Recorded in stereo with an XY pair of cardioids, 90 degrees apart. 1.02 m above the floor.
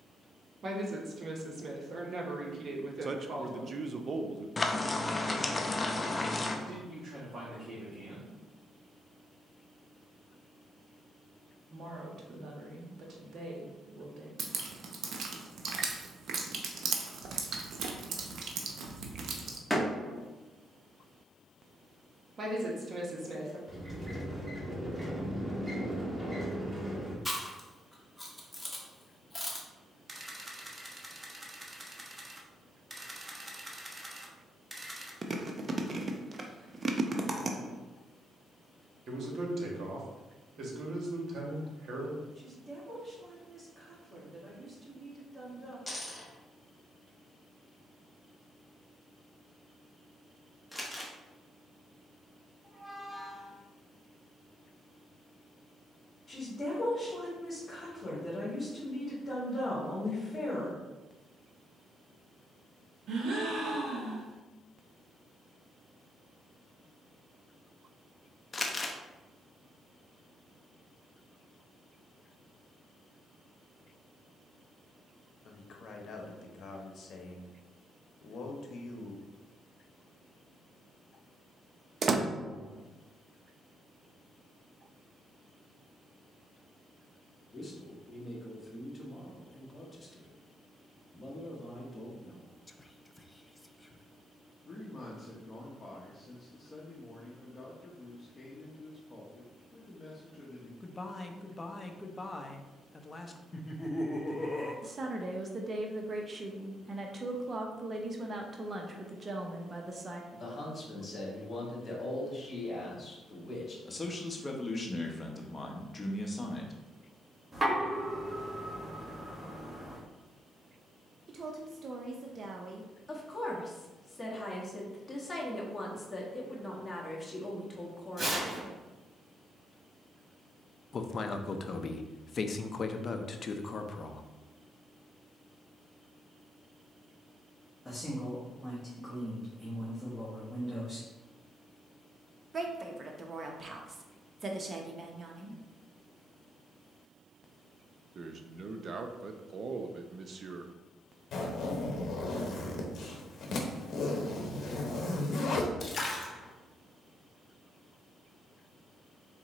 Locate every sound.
0.6 s a woman speaking: 50° right, 1.2 m
3.0 s a man speaking: 45° right, 0.6 m
4.6 s frying: 25° left, 0.6 m
6.7 s a man speaking: 35° right, 1.5 m
11.7 s a woman speaking: 60° right, 1.3 m
14.4 s dripping: 70° right, 0.7 m
19.7 s a door slam: 5° right, 1.3 m
22.4 s a woman speaking: 40° right, 1.5 m
23.7 s a sliding door: 5° right, 1.2 m
27.2 s chewing: 5° left, 1.1 m
30.1 s a camera shutter: 20° right, 0.9 m
35.2 s chewing: 35° right, 0.7 m
39.1 s a man speaking: 60° right, 1.6 m
42.4 s a woman speaking: 20° right, 1.9 m
45.9 s a dropped coin: 10° left, 1.9 m
50.7 s crumpling: 5° left, 1.2 m
52.6 s a squeak: straight ahead, 0.8 m
56.3 s a woman speaking: 40° left, 1.9 m
63.1 s a gasp: 70° right, 1.0 m
68.5 s crumpling: 30° left, 0.6 m
75.5 s a man speaking: 65° left, 1.0 m
82.0 s a door slam: 45° right, 0.6 m
87.5 s a man speaking: 25° left, 1.4 m
92.7 s whispering: 20° left, 0.5 m
94.7 s a man speaking: 30° left, 1.0 m
100.8 s a man speaking: 25° left, 0.7 m
103.5 s laughter: 25° left, 0.6 m
104.8 s a woman speaking: 35° right, 0.7 m
110.3 s a man speaking: 40° left, 2 m
113.8 s a man speaking: 30° left, 0.9 m
117.5 s knocking: 15° right, 1.6 m
121.3 s a woman speaking: 50° right, 0.5 m
123.1 s a woman speaking: 20° left, 1.4 m
128.2 s tearing paper: 30° right, 2 m
130.9 s a man speaking: 50° left, 0.5 m
137.8 s a man speaking: 10° left, 1.3 m
142.5 s a woman speaking: 40° right, 0.9 m
148.2 s a man speaking: 50° right, 0.6 m
151.3 s a zipper: 70° left, 0.9 m
155.8 s a splash: 55° left, 1.0 m